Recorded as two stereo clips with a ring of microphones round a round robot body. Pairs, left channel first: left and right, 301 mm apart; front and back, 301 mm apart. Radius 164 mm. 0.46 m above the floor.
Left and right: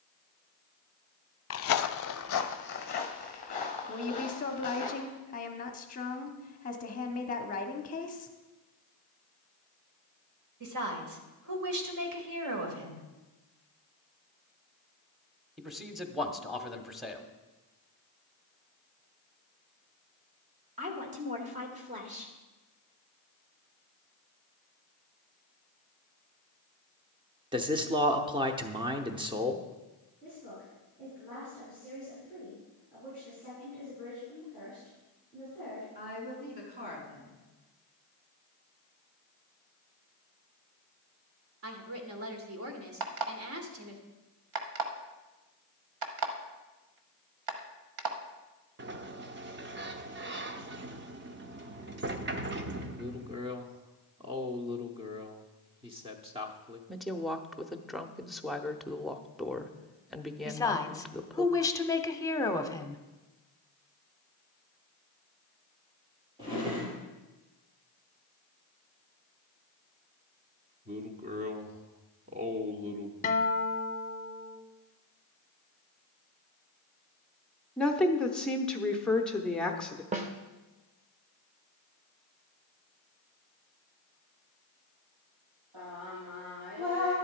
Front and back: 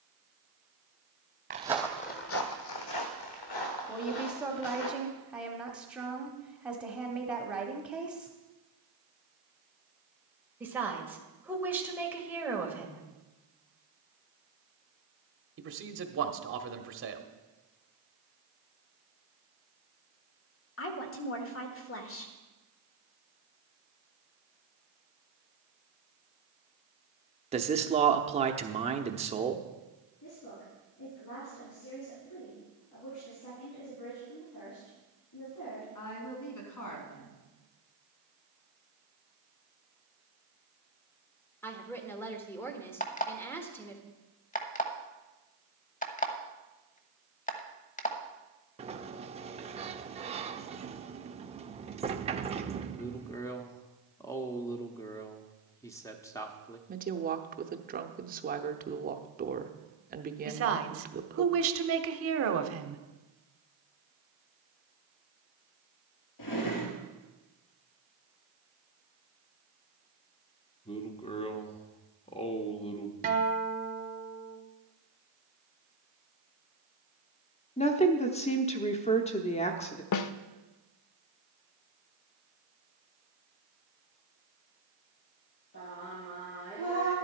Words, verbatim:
Will you be so obliging? I am not strong as to hand me that writing case. Besides, who wished to make a hero of him? He proceeds at once to offer them for sale. I want to mortify the flesh. Does this law apply to mind and soul? This book is the last of a series of three, of which the second is abridged from the first, and the third... I will leave a card, then. I have written a letter to the organist and asked him if... Little girl, oh little girl, he said softly. Mitya walked with a drunken swagger to the locked door and began Besides, walking to the pub. Who wished to make a hero of him? Little girl, oh little... Nothing that seemed to refer to the accident.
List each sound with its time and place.
1.5 s footsteps: 120° left, 0.7 m; by 4.9 s 15° left, 3 m
3.9 s a woman speaking: 100° left, 1.0 m
10.6 s a woman speaking: 95° right, 2.5 m
15.6 s a man speaking: straight behind, 1.1 m
20.8 s a woman speaking: 30° right, 1.6 m
27.5 s a man speaking: 145° right, 0.9 m
30.2 s a woman speaking: 10° right, 6.5 m
36.0 s a woman speaking: 20° right, 3.5 m
41.6 s a woman speaking: 80° right, 1.7 m
43.0 s an alarm clock: 65° right, 1.1 m
48.8 s a sliding door: 120° right, 0.7 m
53.0 s a man speaking: 60° right, 1.0 m
56.9 s a woman speaking: straight behind, 0.8 m
60.5 s a woman speaking: 165° left, 0.9 m
66.4 s a drawer: 15° right, 2.5 m
70.8 s a man speaking: 50° right, 1.0 m
73.2 s a guitar: 135° left, 0.9 m
77.8 s a woman speaking: 10° left, 0.8 m
80.1 s a snare drum: 20° right, 0.6 m
85.7 s singing: 55° right, 6.5 m